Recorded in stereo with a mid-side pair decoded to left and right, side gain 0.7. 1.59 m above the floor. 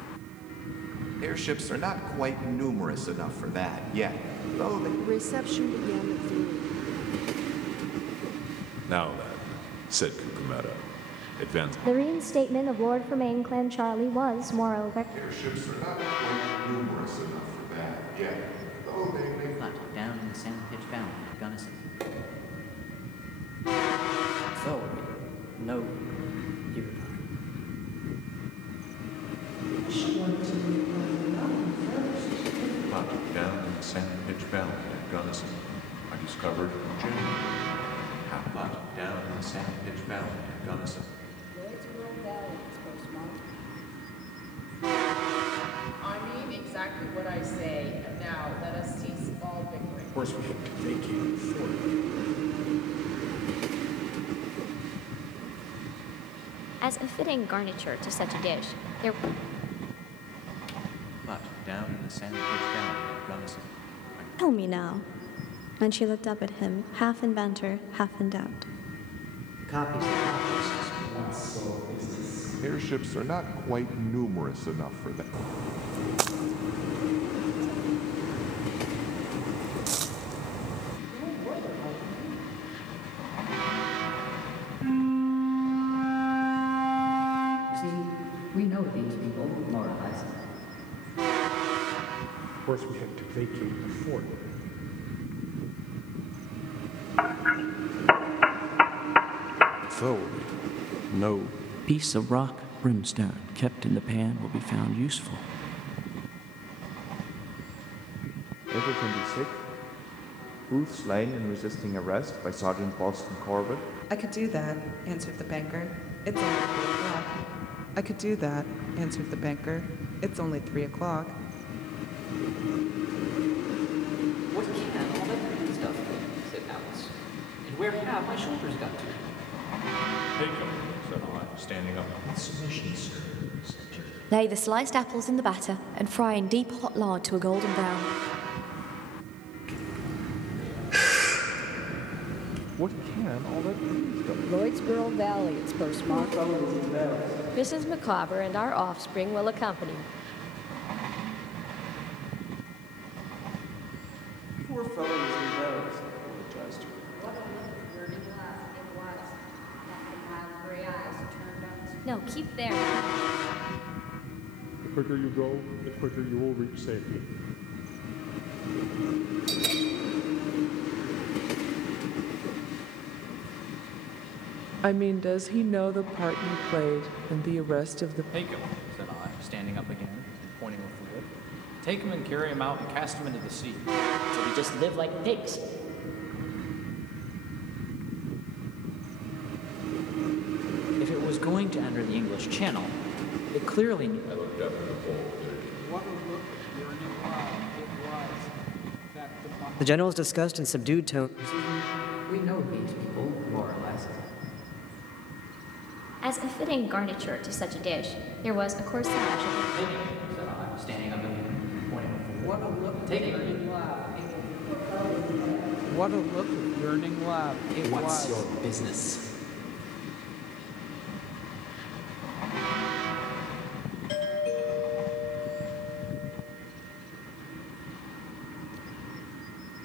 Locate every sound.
1.2 s a man speaking: 45° right, 2 m
5.0 s a woman speaking: 60° right, 0.5 m
8.9 s a man speaking: 55° right, 1.0 m
11.8 s a woman speaking: 25° right, 0.5 m
15.1 s a man speaking: 70° right, 6 m
19.6 s a man speaking: 35° left, 1.8 m
22.0 s a pop: 45° right, 3.5 m
24.6 s a man speaking: 15° right, 2.5 m
29.8 s a woman speaking: 20° right, 7.5 m
32.9 s a man speaking: 60° left, 3 m
38.5 s a man speaking: 15° right, 5 m
41.5 s a woman speaking: 10° left, 3.5 m
46.0 s a woman speaking: 5° left, 6 m
50.1 s a man speaking: 35° left, 2.5 m
56.8 s a woman speaking: 65° left, 0.6 m
59.2 s a cupboard door: 35° left, 1.5 m
61.3 s a man speaking: 25° left, 1.9 m
64.4 s a woman speaking: 55° left, 0.6 m
69.6 s a man speaking: 15° right, 4.5 m
71.0 s a man speaking: 35° right, 7.5 m
72.6 s a man speaking: 20° right, 0.8 m
75.3 s a splash: 45° right, 0.5 m
81.1 s a woman speaking: 25° left, 7 m
84.8 s a flute: 20° right, 3.5 m
87.7 s a man speaking: 40° left, 9 m
92.7 s a man speaking: 65° right, 1.1 m
97.2 s hammering: 10° left, 0.9 m
99.9 s a man speaking: 5° left, 0.7 m
101.9 s a man speaking: 20° right, 0.5 m
108.7 s a man speaking: 5° right, 0.9 m
114.1 s a woman speaking: 5° left, 2 m
118.0 s a woman speaking: 5° right, 0.7 m
124.5 s a man speaking: 10° left, 5 m
130.4 s a man speaking: 50° left, 3 m
132.2 s a man speaking: 20° left, 8.5 m
134.3 s a woman speaking: 40° right, 0.6 m
139.7 s breathing: 20° right, 3.5 m
142.8 s a man speaking: 45° right, 0.7 m
144.4 s a woman speaking: 5° left, 0.5 m
145.9 s a woman speaking: 15° left, 3.5 m
147.6 s a woman speaking: 20° left, 0.7 m
154.5 s a woman speaking: 30° right, 3.5 m
157.1 s a woman speaking: 40° right, 5.5 m
162.1 s a woman speaking: 15° left, 1.9 m
164.8 s a man speaking: 70° left, 0.7 m
169.5 s a bell: 35° right, 2.5 m
174.8 s a woman speaking: 40° right, 0.6 m
178.3 s a man speaking: 50° right, 1.9 m
184.3 s a man speaking: 65° right, 1.8 m
191.0 s a man speaking: 45° left, 1.7 m
194.3 s a man speaking: 35° left, 5.5 m
195.8 s a woman speaking: 10° left, 3.5 m
199.8 s a man speaking: 30° left, 0.5 m
201.4 s a man speaking: 55° left, 4.5 m
206.2 s a woman speaking: 10° left, 2.5 m
209.8 s a man speaking: 15° right, 5.5 m
212.4 s a woman speaking: 70° left, 4.5 m
214.5 s a woman speaking: 55° right, 7.5 m
215.9 s a woman speaking: 30° left, 0.8 m
217.8 s a man speaking: 35° left, 4 m
224.1 s a doorbell: 70° left, 8.5 m